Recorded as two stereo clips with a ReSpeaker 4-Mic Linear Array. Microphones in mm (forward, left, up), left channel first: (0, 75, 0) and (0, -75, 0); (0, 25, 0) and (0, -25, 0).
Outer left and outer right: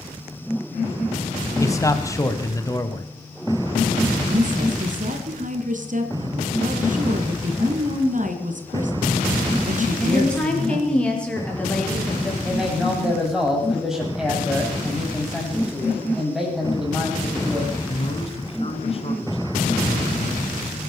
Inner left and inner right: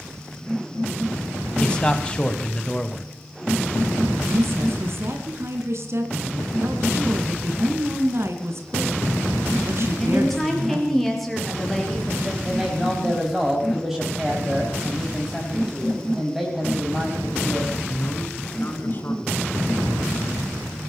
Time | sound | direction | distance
1.6 | a man speaking | 20° left (ahead or behind) | 1.4 m
4.3 | a woman speaking | 60° right (ahead or behind) | 2.5 m
10.0 | a woman speaking | 5° left (ahead or behind) | 5 m
12.4 | a man speaking | centre (ahead or behind) | 6.5 m
17.9 | a man speaking | 40° left (ahead or behind) | 2 m